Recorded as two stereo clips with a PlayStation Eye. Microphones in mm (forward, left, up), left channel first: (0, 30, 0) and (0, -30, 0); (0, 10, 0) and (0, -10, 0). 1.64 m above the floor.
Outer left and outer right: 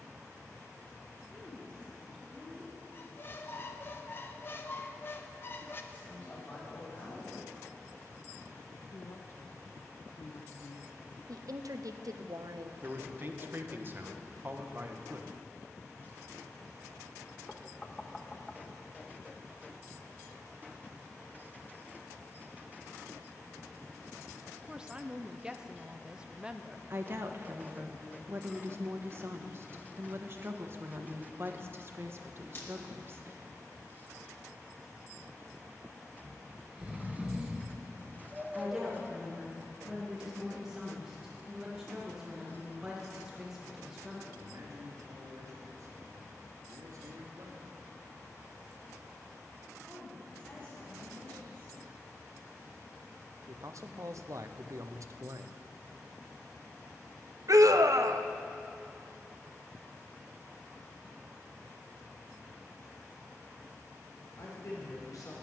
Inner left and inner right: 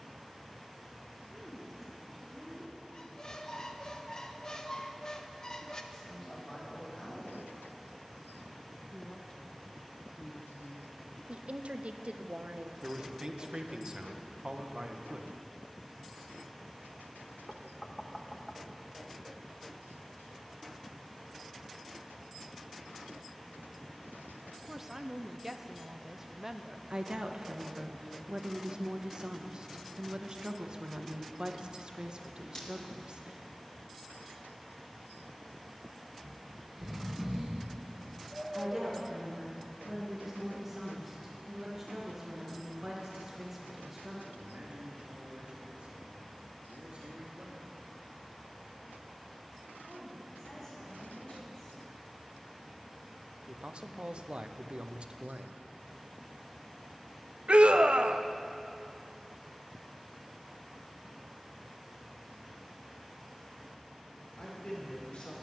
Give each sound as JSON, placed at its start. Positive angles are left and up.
{"t": 1.3, "sound": "a woman speaking", "side_deg": 20, "distance_m": 4.5}
{"t": 2.9, "sound": "a squeak", "side_deg": 40, "distance_m": 0.9}
{"t": 5.9, "sound": "a man speaking", "side_deg": 35, "distance_m": 5.0}
{"t": 8.9, "sound": "a woman speaking", "side_deg": 50, "distance_m": 0.7}
{"t": 11.3, "sound": "a woman speaking", "side_deg": -85, "distance_m": 0.9}
{"t": 12.8, "sound": "a man speaking", "side_deg": -35, "distance_m": 1.2}
{"t": 17.5, "sound": "knocking", "side_deg": 15, "distance_m": 1.0}
{"t": 24.5, "sound": "a woman speaking", "side_deg": -15, "distance_m": 0.6}
{"t": 26.9, "sound": "a woman speaking", "side_deg": -45, "distance_m": 1.2}
{"t": 32.5, "sound": "breaking glass", "side_deg": 40, "distance_m": 2.0}
{"t": 36.2, "sound": "snoring", "side_deg": -20, "distance_m": 1.6}
{"t": 38.5, "sound": "a woman speaking", "side_deg": -10, "distance_m": 2.0}
{"t": 44.4, "sound": "a man speaking", "side_deg": -85, "distance_m": 3.0}
{"t": 49.9, "sound": "a woman speaking", "side_deg": 15, "distance_m": 4.5}
{"t": 53.5, "sound": "a man speaking", "side_deg": -60, "distance_m": 0.8}
{"t": 57.5, "sound": "a scream", "side_deg": -65, "distance_m": 0.8}
{"t": 64.4, "sound": "a man speaking", "side_deg": 75, "distance_m": 4.5}